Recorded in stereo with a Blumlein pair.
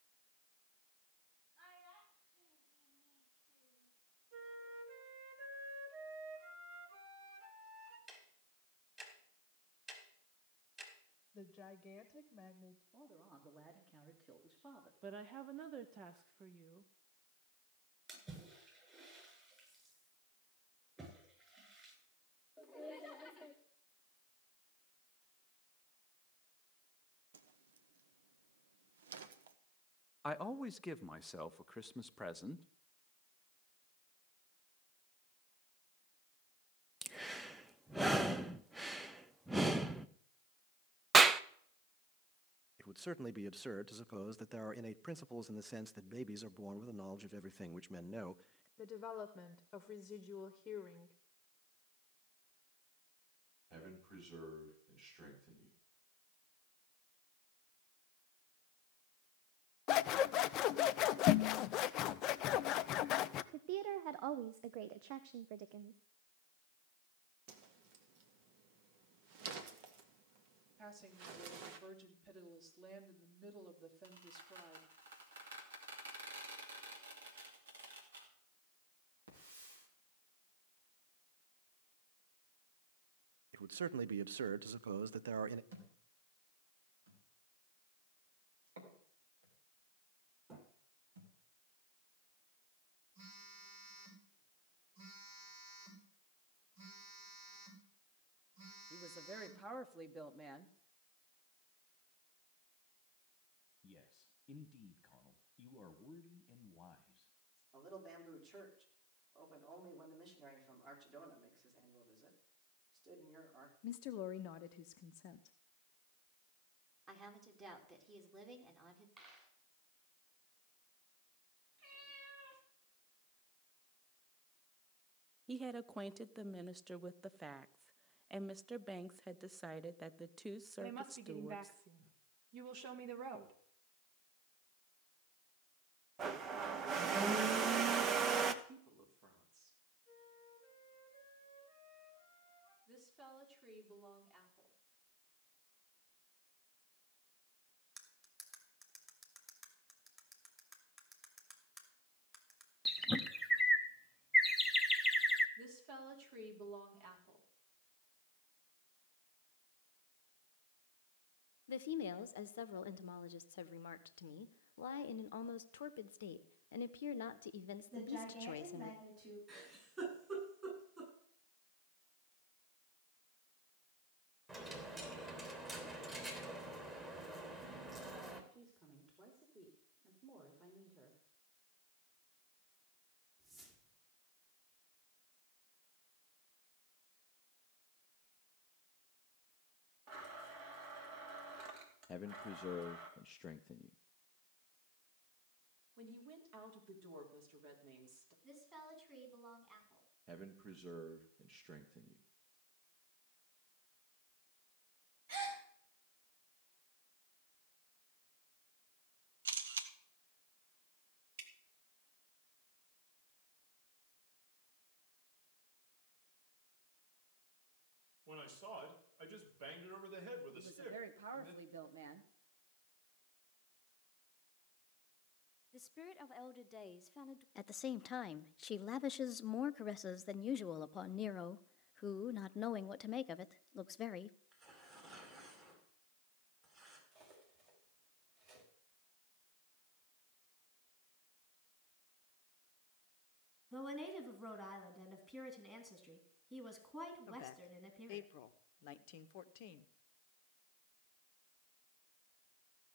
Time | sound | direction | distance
1.6 | a child speaking | 40° right | 8.5 m
4.3 | a flute | 45° right | 2.5 m
8.1 | ticking | 10° right | 3.5 m
11.3 | a woman speaking | 15° left | 1.4 m
12.9 | a man speaking | 20° right | 2 m
15.0 | a woman speaking | 30° right | 0.9 m
18.1 | a splash | 15° right | 8 m
22.6 | laughter | 5° right | 1.3 m
27.3 | a whoosh | 65° right | 0.9 m
30.2 | a man speaking | 5° left | 0.6 m
37.0 | breathing | 5° right | 0.7 m
41.1 | a clap | 15° right | 0.6 m
42.8 | a man speaking | 5° right | 0.6 m
48.8 | a woman speaking | 20° left | 1.2 m
53.7 | a man speaking | 35° right | 9.5 m
59.9 | scissors | 35° left | 0.5 m
63.5 | a woman speaking | 45° right | 0.6 m
67.5 | a whoosh | 45° right | 1.7 m
70.8 | a woman speaking | 25° right | 3 m
74.0 | a squeak | 65° right | 2.5 m
79.3 | a hiss | 65° right | 3.5 m
83.5 | a man speaking | 65° right | 0.6 m
85.7 | a thud | 70° right | 3 m
90.5 | a thud | 30° right | 8 m
93.2 | a phone buzzing | 55° right | 7.5 m
98.9 | a woman speaking | 15° right | 1.5 m
103.8 | a man speaking | 25° left | 1.4 m
107.7 | a man speaking | 30° right | 6 m
113.8 | a woman speaking | 45° left | 0.8 m
117.1 | a woman speaking | 20° right | 3.5 m
119.2 | a dropped coin | 25° right | 7.5 m
121.8 | a cat meowing | 45° right | 6.5 m
125.5 | a woman speaking | 10° right | 0.8 m
130.8 | a woman speaking | 40° right | 2.5 m
136.2 | a blender | 30° right | 1.1 m
138.6 | a woman speaking | 45° right | 3.5 m
140.1 | a flute | 55° right | 6.5 m
142.9 | a woman speaking | 25° right | 4.5 m
148.0 | cutlery clinking | 5° right | 2.5 m
152.8 | a bird | straight ahead | 1.0 m
155.6 | a woman speaking | 45° right | 4 m
161.7 | a woman speaking | 60° left | 0.9 m
167.9 | a woman speaking | 40° right | 8.5 m
169.5 | a giggle | 15° right | 8 m
174.5 | a dropped coin | 15° right | 3.5 m
178.5 | a woman speaking | 15° right | 3 m
183.4 | a whoosh | 20° right | 2.5 m
190.1 | a blender | 40° right | 3 m
192.1 | a man speaking | 20° left | 0.6 m
196.0 | a woman speaking | 45° right | 4 m
198.4 | a woman speaking | 15° right | 6 m
200.3 | a man speaking | 30° right | 1.5 m
205.3 | a gasp | 55° right | 4 m
209.4 | a camera shutter | 65° right | 1.1 m
211.4 | dripping | 55° right | 1.8 m
218.3 | a man speaking | 50° right | 5.5 m
220.5 | a woman speaking | 65° right | 1.4 m
225.7 | a woman speaking | 15° left | 1.1 m
227.6 | a woman speaking | 25° left | 0.7 m
234.5 | tearing paper | 20° right | 4 m
237.1 | cutlery clinking | 35° right | 6 m
243.7 | a woman speaking | 5° right | 3 m
247.3 | a woman speaking | 50° left | 0.9 m